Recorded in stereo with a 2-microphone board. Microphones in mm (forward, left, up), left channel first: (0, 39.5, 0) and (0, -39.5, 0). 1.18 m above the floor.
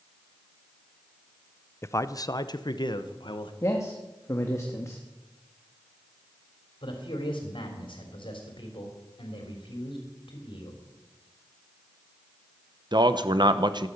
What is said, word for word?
If I decide to forgive, I will. Yes, from a distance. But a furious madness had possessed the people, and they refused to yield. Dogs were not much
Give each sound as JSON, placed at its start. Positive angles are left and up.
{"t": 1.8, "sound": "a man speaking", "side_deg": 30, "distance_m": 0.6}
{"t": 3.6, "sound": "a man speaking", "side_deg": 35, "distance_m": 1.5}
{"t": 6.8, "sound": "a man speaking", "side_deg": 85, "distance_m": 3.5}
{"t": 12.9, "sound": "a man speaking", "side_deg": -60, "distance_m": 1.1}